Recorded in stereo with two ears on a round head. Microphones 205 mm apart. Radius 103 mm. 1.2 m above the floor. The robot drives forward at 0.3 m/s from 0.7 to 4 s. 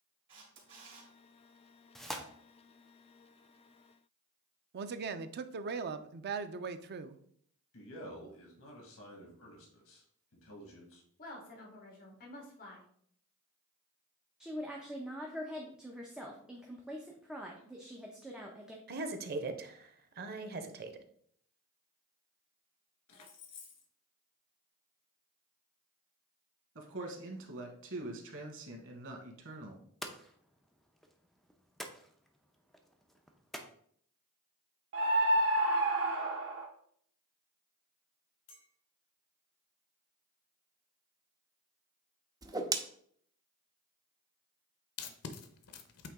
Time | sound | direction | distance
0.3 | a camera shutter | 55° right (ahead or behind) | 2 m
1.9 | tearing paper | centre (ahead or behind) | 0.7 m
4.7 | a man speaking | 45° right (ahead or behind) | 0.5 m
7.7 | a man speaking | 60° left (ahead or behind) | 1.9 m
11.2 | a woman speaking | 40° left (ahead or behind) | 1.9 m
14.4 | a woman speaking | 5° right (ahead or behind) | 0.7 m
18.9 | a woman speaking | 45° right (ahead or behind) | 0.7 m
23.1 | keys jangling | 90° left | 1.2 m
26.8 | a man speaking | 55° right (ahead or behind) | 1.4 m
30.0 | hammering | centre (ahead or behind) | 0.6 m
34.9 | a scream | 60° right (ahead or behind) | 0.7 m
38.5 | a clink | 60° left (ahead or behind) | 2 m
42.4 | a whoosh | 15° right (ahead or behind) | 0.6 m
45.0 | tape being pulled | 70° left (ahead or behind) | 0.7 m